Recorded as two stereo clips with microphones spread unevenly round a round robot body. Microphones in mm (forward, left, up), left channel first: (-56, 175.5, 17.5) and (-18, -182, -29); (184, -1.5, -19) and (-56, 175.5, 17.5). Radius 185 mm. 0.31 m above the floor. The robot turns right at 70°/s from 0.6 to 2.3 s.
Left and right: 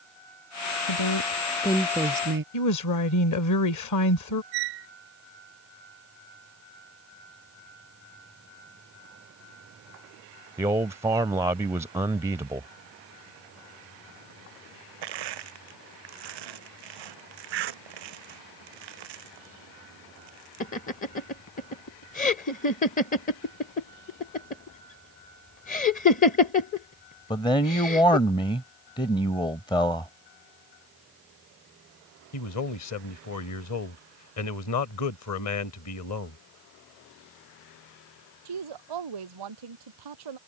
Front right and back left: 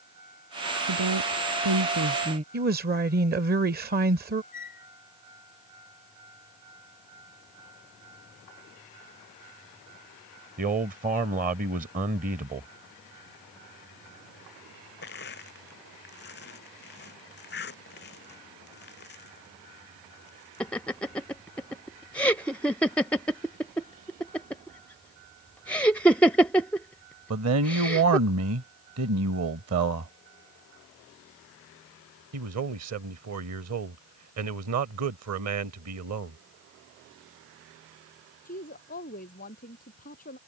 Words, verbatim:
About enforcement. He was riding a very fine through. The old farm lobby was unbeatable. But then you warned me, didn't you, old fella? He was only seventy-four years old, and it was not good for a man to be alone. She's always wanting to patronize.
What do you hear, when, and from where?
0.9 s a woman speaking: 115° left; by 2.4 s 145° right
2.5 s a woman speaking: 95° left
4.5 s a squeak: 105° right
10.6 s a man speaking: 155° right
15.0 s crushing: 100° right
20.6 s laughter: 35° left
27.3 s a man speaking: straight behind
32.3 s a man speaking: 130° left
38.5 s a woman speaking: 105° right